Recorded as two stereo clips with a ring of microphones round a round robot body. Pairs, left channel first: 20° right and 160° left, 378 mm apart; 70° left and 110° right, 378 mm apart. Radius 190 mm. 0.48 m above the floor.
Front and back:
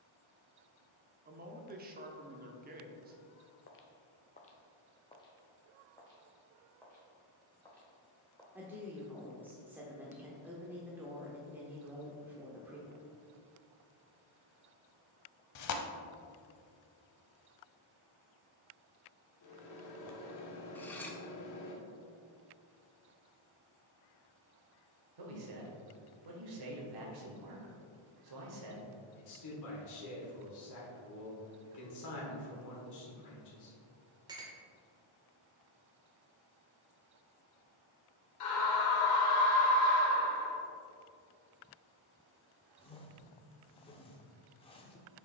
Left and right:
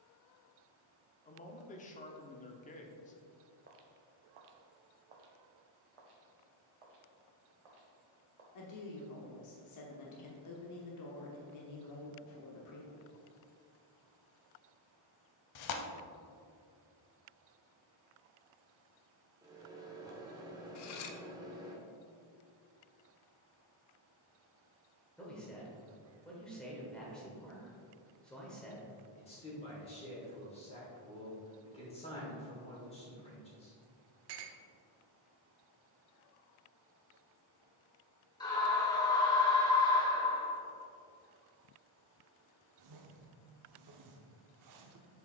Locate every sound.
1.2 s a man speaking: 120° left, 0.7 m
3.7 s footsteps: 60° right, 0.5 m; by 8.4 s 110° right, 3 m
8.6 s a woman speaking: 75° left, 0.9 m
15.6 s tearing paper: 25° left, 0.7 m
19.4 s a microwave: 35° right, 1.0 m
20.8 s cutlery clinking: 60° left, 0.6 m
25.2 s a man speaking: 155° left, 1.4 m
29.2 s a man speaking: straight ahead, 2.0 m
34.3 s a clink: 125° right, 0.7 m
38.4 s a scream: 10° right, 1.7 m
42.8 s a whoosh: 95° right, 0.7 m